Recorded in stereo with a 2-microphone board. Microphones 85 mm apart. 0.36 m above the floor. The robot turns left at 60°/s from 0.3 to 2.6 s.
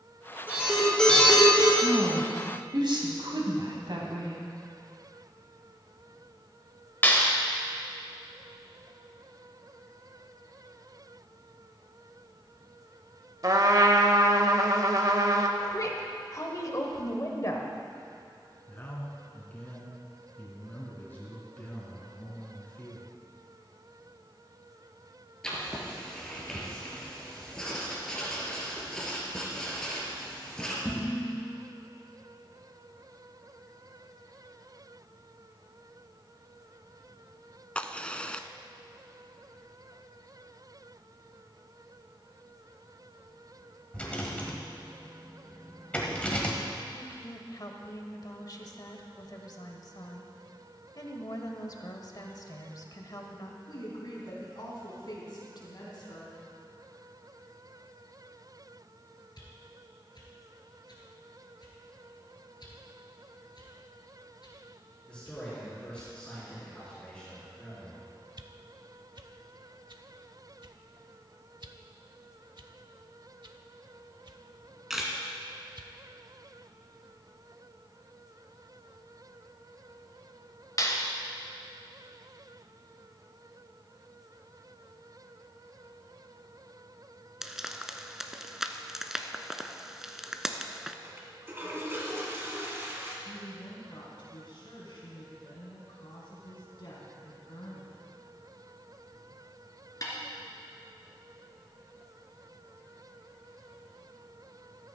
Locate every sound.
0.5 s an alarm: 155° right, 4 m; by 1.7 s 130° left, 4 m
1.8 s a woman speaking: 30° right, 2.5 m; by 4.4 s 80° right, 2.5 m
7.0 s a clap: 25° left (ahead or behind), 1.5 m
13.4 s a trumpet: 45° right (ahead or behind), 1.0 m
15.6 s a woman speaking: 40° left (ahead or behind), 1.5 m
18.7 s a man speaking: 20° left (ahead or behind), 3 m
25.4 s writing: 10° left (ahead or behind), 3 m
30.9 s dishes clattering: 10° left (ahead or behind), 4.5 m
37.8 s a crack: 15° left (ahead or behind), 0.5 m
43.9 s a rattle: 15° left (ahead or behind), 1.8 m
46.9 s a woman speaking: 50° left (ahead or behind), 1.3 m
53.7 s a woman speaking: 55° left (ahead or behind), 3.5 m
59.4 s a whoosh: 55° left (ahead or behind), 2 m
65.1 s a man speaking: 10° left (ahead or behind), 5.5 m
68.4 s a whoosh: 60° right (ahead or behind), 0.7 m
74.9 s a camera shutter: 5° right (ahead or behind), 2 m
80.8 s a clap: 45° left (ahead or behind), 1.2 m
87.4 s frying: 5° right (ahead or behind), 0.7 m
91.0 s a toilet flushing: 25° right (ahead or behind), 2 m
93.2 s a woman speaking: 70° left (ahead or behind), 4 m
100.0 s a snare drum: 45° left (ahead or behind), 2.5 m